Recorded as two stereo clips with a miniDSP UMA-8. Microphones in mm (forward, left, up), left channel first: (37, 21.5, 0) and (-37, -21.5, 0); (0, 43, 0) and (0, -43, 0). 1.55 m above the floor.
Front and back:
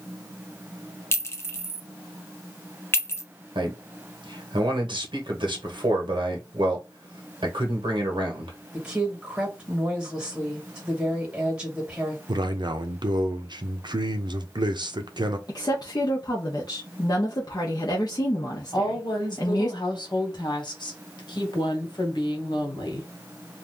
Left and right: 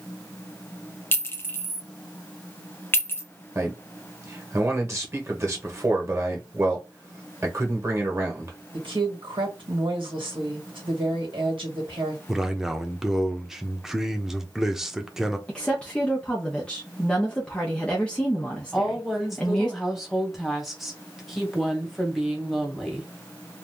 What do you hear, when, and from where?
1.1 s a clink: 50° left, 0.6 m
3.5 s a man speaking: 145° right, 1.2 m
8.7 s a woman speaking: 75° right, 1.5 m
12.3 s a man speaking: 175° right, 0.6 m
15.5 s a woman speaking: 15° left, 0.8 m
18.7 s a woman speaking: straight ahead, 1.4 m